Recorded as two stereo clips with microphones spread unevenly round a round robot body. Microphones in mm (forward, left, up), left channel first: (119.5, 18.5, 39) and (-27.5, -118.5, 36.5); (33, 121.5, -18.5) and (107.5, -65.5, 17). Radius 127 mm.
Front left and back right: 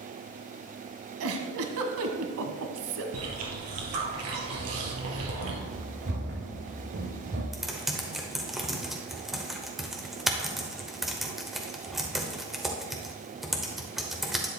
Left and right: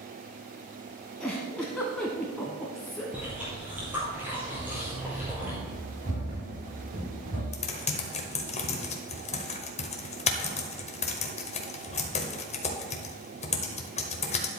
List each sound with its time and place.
1.2 s a giggle: 160° right, 0.9 m
3.1 s chewing: 150° right, 2 m
4.5 s running footsteps: 120° right, 2.5 m; by 7.4 s 105° right, 5.5 m
7.5 s typing on a keyboard: 135° left, 1.0 m